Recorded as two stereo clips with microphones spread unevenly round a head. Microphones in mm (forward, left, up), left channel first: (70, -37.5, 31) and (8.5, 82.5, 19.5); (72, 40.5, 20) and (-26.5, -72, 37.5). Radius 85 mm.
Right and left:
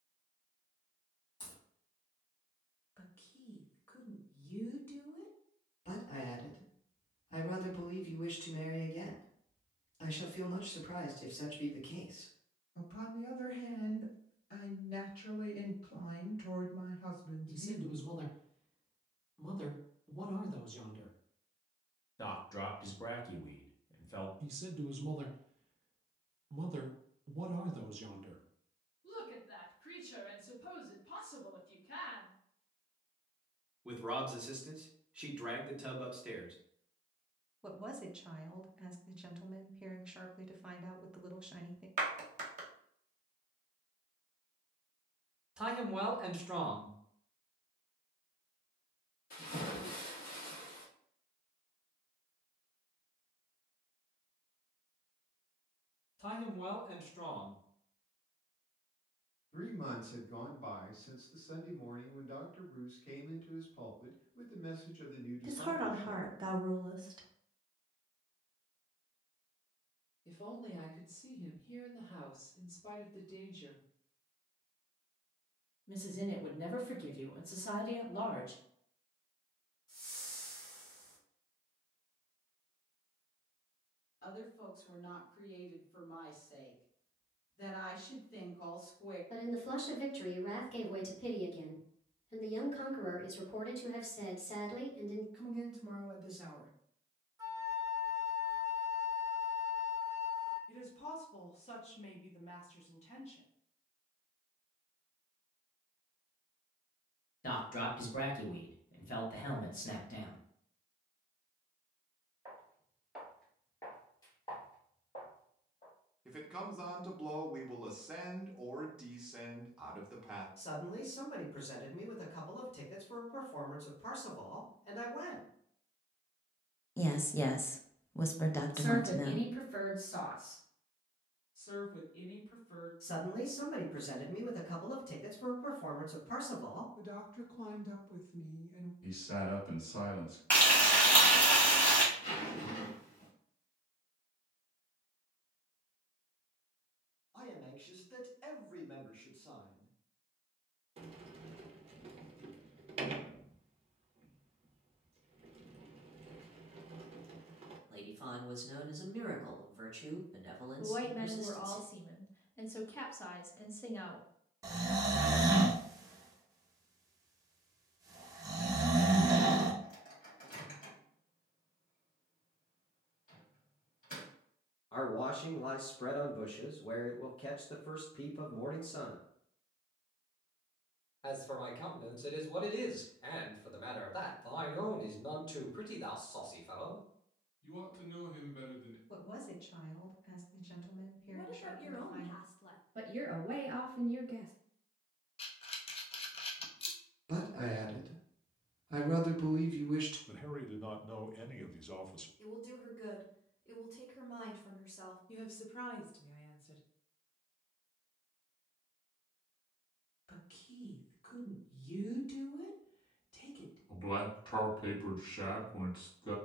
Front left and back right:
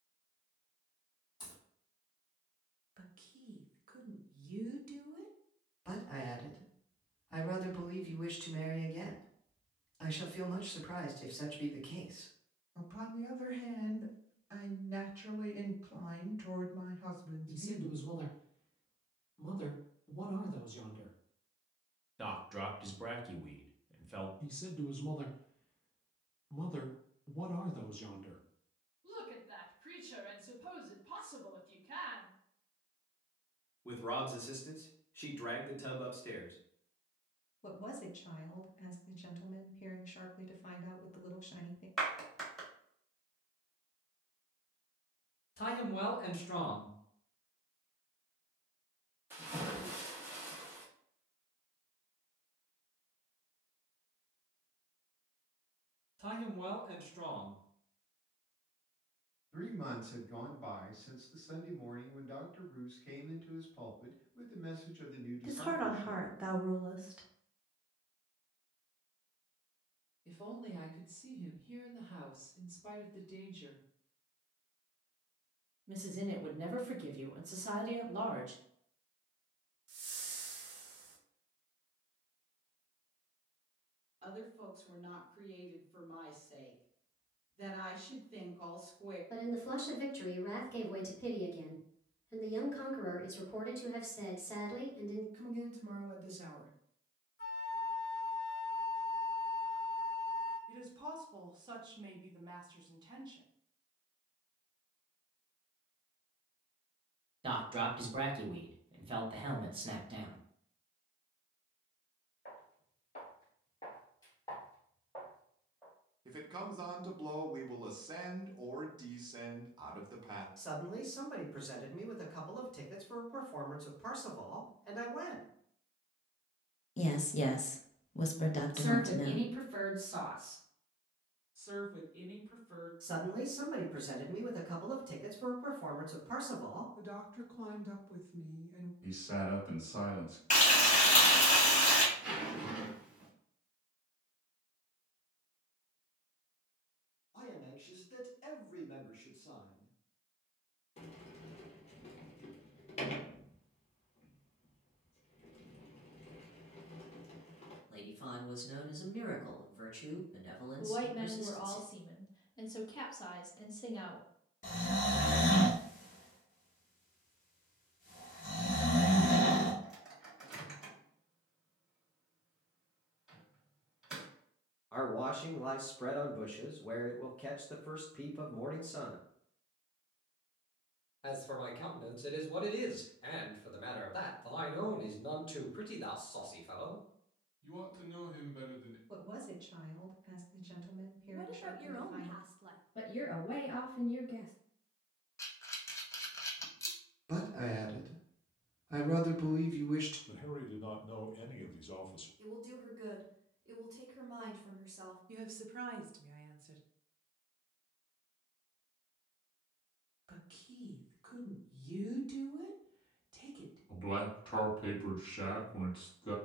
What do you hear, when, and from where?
1.4 s a crack: 15° right, 1.5 m
3.0 s a woman speaking: 140° right, 0.7 m
5.8 s a man speaking: 35° right, 1.9 m
12.8 s a woman speaking: 55° right, 1.6 m
17.5 s a man speaking: 25° left, 1.0 m
22.2 s a man speaking: 30° right, 0.7 m
24.4 s a man speaking: 125° left, 0.5 m
29.0 s a woman speaking: 75° right, 1.7 m
33.9 s a man speaking: 65° left, 0.8 m
37.6 s a woman speaking: 40° left, 0.6 m
42.0 s a clap: 135° left, 0.6 m
45.6 s a man speaking: 35° left, 0.9 m
49.3 s a splash: 55° right, 1.4 m
56.2 s a man speaking: 90° right, 1.3 m
59.5 s a man speaking: 35° right, 1.8 m
65.4 s a woman speaking: 140° left, 0.6 m
70.2 s a woman speaking: 20° right, 1.4 m
75.9 s a woman speaking: 90° right, 1.1 m
79.9 s a whoosh: 130° right, 0.5 m
84.2 s a woman speaking: 85° right, 1.6 m
89.3 s a woman speaking: 20° right, 1.3 m
95.3 s a man speaking: 160° right, 0.8 m
97.4 s a flute: 55° left, 0.9 m
100.7 s a woman speaking: 75° right, 0.8 m
107.4 s a man speaking: 75° right, 0.9 m
112.5 s footsteps: 60° left, 1.1 m; by 115.9 s 35° right, 2.0 m
116.2 s a man speaking: 175° right, 0.7 m
120.6 s a man speaking: 30° right, 1.3 m
127.0 s a woman speaking: 10° left, 0.5 m
128.7 s a woman speaking: 80° right, 0.9 m
131.6 s a woman speaking: 50° right, 1.6 m
133.0 s a man speaking: 70° right, 1.1 m
136.9 s a woman speaking: 55° right, 1.1 m
139.0 s a man speaking: 55° right, 1.7 m
140.5 s frying: 15° left, 1.2 m
142.2 s a zipper: 45° right, 1.9 m
147.3 s a man speaking: 15° left, 1.2 m
151.0 s a sliding door: 85° left, 0.5 m
157.9 s a man speaking: 60° left, 1.1 m
160.8 s a woman speaking: 10° left, 0.7 m
164.6 s snoring: 60° left, 0.6 m
169.8 s a microwave: 40° right, 1.8 m
174.9 s a man speaking: 25° right, 0.5 m
181.2 s a man speaking: 5° right, 1.1 m
187.6 s a man speaking: 70° right, 1.8 m
189.1 s a woman speaking: 70° right, 1.4 m
191.3 s a woman speaking: 90° right, 0.6 m
192.9 s a woman speaking: 90° left, 0.7 m
195.4 s breathing: 15° right, 0.5 m
197.3 s a man speaking: 160° left, 0.6 m
200.3 s a man speaking: 25° left, 0.5 m
202.4 s a woman speaking: 100° right, 0.8 m
205.3 s a woman speaking: 110° right, 0.5 m
210.3 s a woman speaking: 70° right, 1.8 m
213.9 s a man speaking: 5° right, 1.3 m